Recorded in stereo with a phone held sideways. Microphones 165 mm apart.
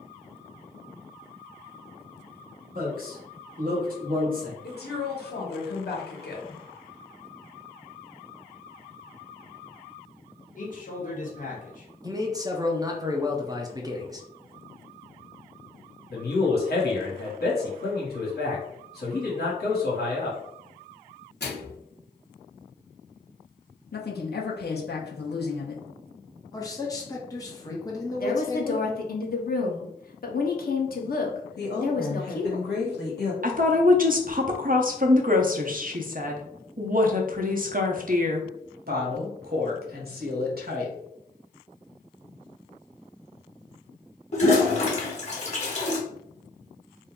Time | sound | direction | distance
2.8 | a man speaking | 55° right (ahead or behind) | 0.9 m
4.6 | a woman speaking | 75° left (ahead or behind) | 1.1 m
10.6 | a man speaking | 55° left (ahead or behind) | 1.1 m
12.0 | a man speaking | 25° right (ahead or behind) | 0.5 m
16.1 | a man speaking | 70° left (ahead or behind) | 1.4 m
21.4 | a microwave | 80° left | 1.0 m
23.9 | a woman speaking | 80° left | 0.7 m
26.5 | a man speaking | 20° left (ahead or behind) | 0.8 m
28.2 | a woman speaking | 60° left (ahead or behind) | 0.7 m
31.6 | a woman speaking | 85° left | 1.2 m
33.4 | a woman speaking | 55° right (ahead or behind) | 0.6 m
38.9 | a woman speaking | 70° right (ahead or behind) | 1.0 m
44.3 | a toilet flushing | 40° left (ahead or behind) | 1.1 m